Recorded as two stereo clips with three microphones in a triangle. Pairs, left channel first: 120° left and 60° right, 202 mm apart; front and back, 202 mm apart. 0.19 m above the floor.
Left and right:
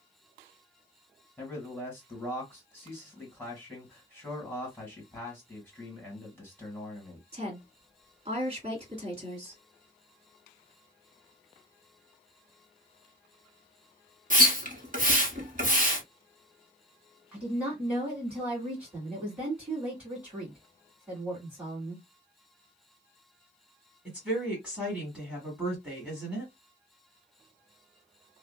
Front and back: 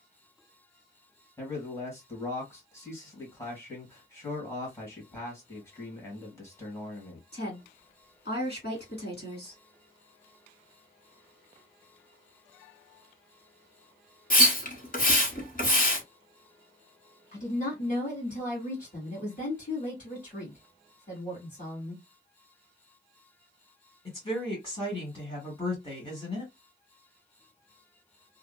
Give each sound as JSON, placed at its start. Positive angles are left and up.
{"t": 1.4, "sound": "a man speaking", "azimuth_deg": 60, "distance_m": 1.5}
{"t": 7.3, "sound": "a woman speaking", "azimuth_deg": -10, "distance_m": 1.9}
{"t": 14.3, "sound": "a splash", "azimuth_deg": -30, "distance_m": 1.0}
{"t": 17.3, "sound": "a woman speaking", "azimuth_deg": 20, "distance_m": 1.5}
{"t": 24.1, "sound": "a woman speaking", "azimuth_deg": 20, "distance_m": 1.3}